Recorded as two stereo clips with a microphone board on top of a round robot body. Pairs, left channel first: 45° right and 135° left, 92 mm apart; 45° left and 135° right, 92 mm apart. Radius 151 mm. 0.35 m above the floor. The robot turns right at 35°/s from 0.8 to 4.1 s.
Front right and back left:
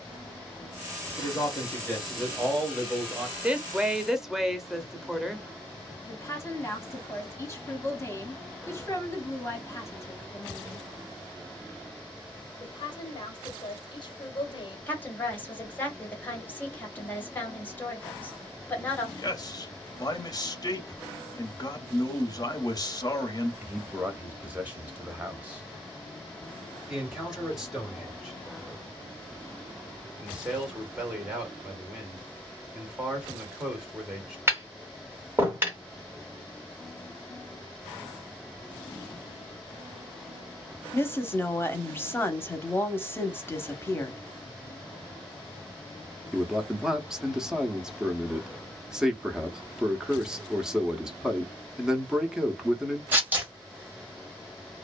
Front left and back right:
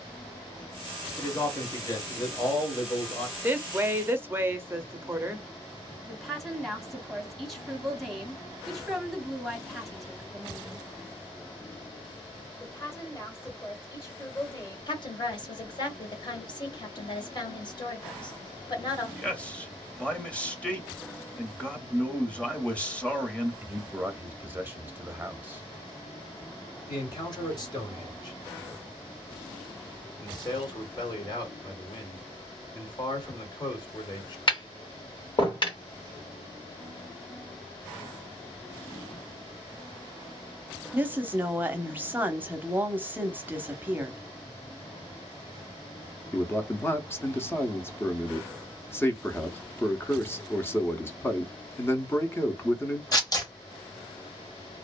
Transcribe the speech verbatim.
It is often suggested that all liberals ought... This way, this way, says the porter. The paten now supports each frugal dame, which from the blue-eyed paten takes the name. The paten now supports each frugal dame. Captain Bryce was exactly the kind of sea captain that is found in storybooks, but not often. Yes, my mistake. And God knows I was sorry, and he brought his possessions to the house. The encounter at Stonehenge. And the sails were bellied out by the wind, and far from the coast were they... Missus Noah and her sons had long since disappeared. He would often lapse into silence for a minute, save perhaps for a curse or so at his pipe, and then break out with an...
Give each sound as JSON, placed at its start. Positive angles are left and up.
{"t": 1.2, "sound": "a man speaking", "azimuth_deg": -10, "distance_m": 1.2}
{"t": 3.4, "sound": "a woman speaking", "azimuth_deg": -170, "distance_m": 0.8}
{"t": 6.0, "sound": "a woman speaking", "azimuth_deg": -45, "distance_m": 1.4}
{"t": 12.6, "sound": "a woman speaking", "azimuth_deg": -10, "distance_m": 1.4}
{"t": 14.9, "sound": "a woman speaking", "azimuth_deg": 25, "distance_m": 1.6}
{"t": 19.2, "sound": "a man speaking", "azimuth_deg": -25, "distance_m": 1.2}
{"t": 23.6, "sound": "a man speaking", "azimuth_deg": -175, "distance_m": 0.9}
{"t": 26.9, "sound": "a man speaking", "azimuth_deg": 50, "distance_m": 2.0}
{"t": 30.2, "sound": "a man speaking", "azimuth_deg": 60, "distance_m": 1.9}
{"t": 34.5, "sound": "tapping", "azimuth_deg": 70, "distance_m": 1.5}
{"t": 40.9, "sound": "a woman speaking", "azimuth_deg": -85, "distance_m": 0.9}
{"t": 46.3, "sound": "a man speaking", "azimuth_deg": 60, "distance_m": 0.9}
{"t": 53.1, "sound": "tearing paper", "azimuth_deg": 75, "distance_m": 2.0}